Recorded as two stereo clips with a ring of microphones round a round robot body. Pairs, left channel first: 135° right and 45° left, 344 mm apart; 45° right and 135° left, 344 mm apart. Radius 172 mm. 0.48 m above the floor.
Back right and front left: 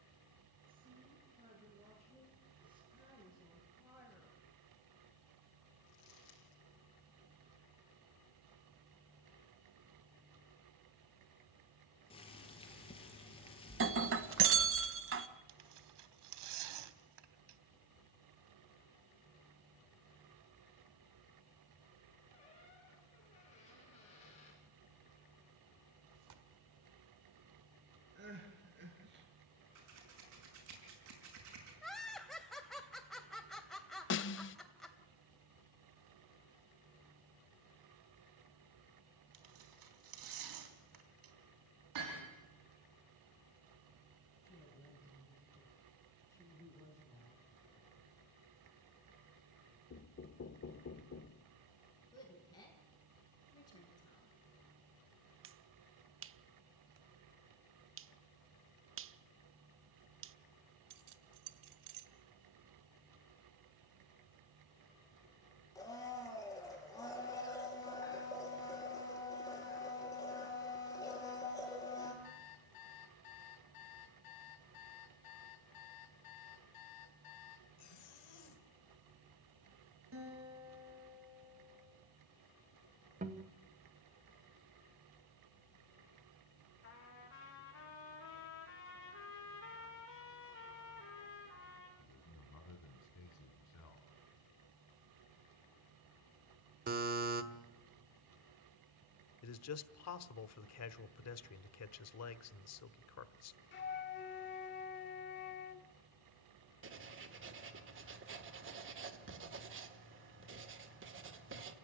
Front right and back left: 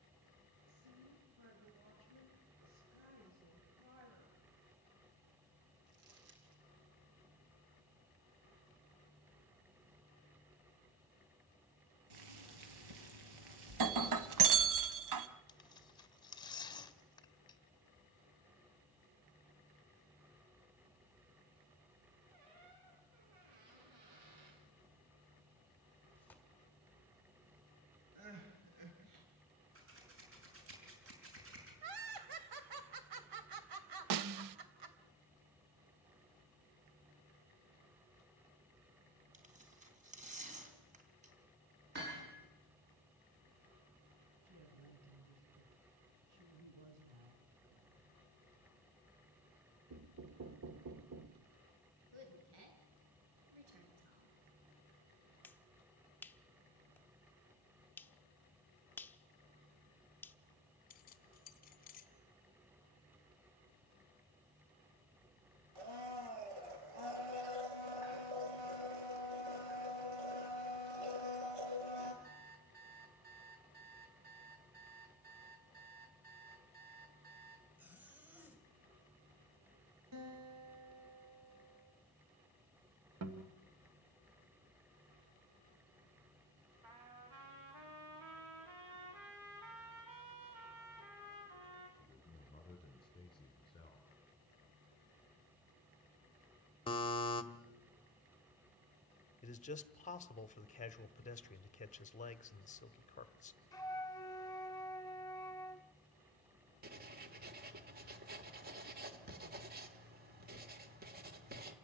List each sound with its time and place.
0.7 s a woman speaking: 110° left, 9 m; by 4.4 s 130° left, 9 m
5.9 s crumpling: straight behind, 6 m
12.1 s boiling: 150° left, 4.5 m
13.7 s breaking glass: 100° left, 1.3 m
15.5 s tearing paper: 30° left, 1.4 m
22.3 s a squeak: 155° left, 9.5 m
26.1 s tearing paper: 40° left, 2 m
28.1 s crying: 105° left, 4 m
29.8 s scissors: 85° left, 6.5 m
31.8 s laughter: 135° left, 3.5 m
34.1 s a snare drum: 170° left, 0.6 m
39.3 s tearing paper: 65° left, 3.5 m
42.0 s hammering: 75° left, 7.5 m
44.5 s a man speaking: 145° left, 6.5 m
49.9 s knocking: 175° left, 0.8 m
52.1 s a woman speaking: 145° left, 9 m
55.4 s a finger snap: 35° left, 0.8 m
60.9 s keys jangling: 20° left, 1.6 m
65.8 s a blender: 145° left, 5 m
72.2 s an alarm clock: 165° right, 3 m
77.8 s a zipper: 140° right, 3 m
80.1 s a guitar: 95° left, 5 m
83.2 s a guitar: 105° left, 1.7 m
86.8 s a trumpet: 170° left, 5.5 m
92.0 s a man speaking: 115° right, 2 m
96.9 s a buzzer: 15° left, 1.3 m
99.4 s a man speaking: 110° right, 1.1 m
103.7 s a flute: 115° right, 1.2 m
106.8 s writing: 85° left, 1.8 m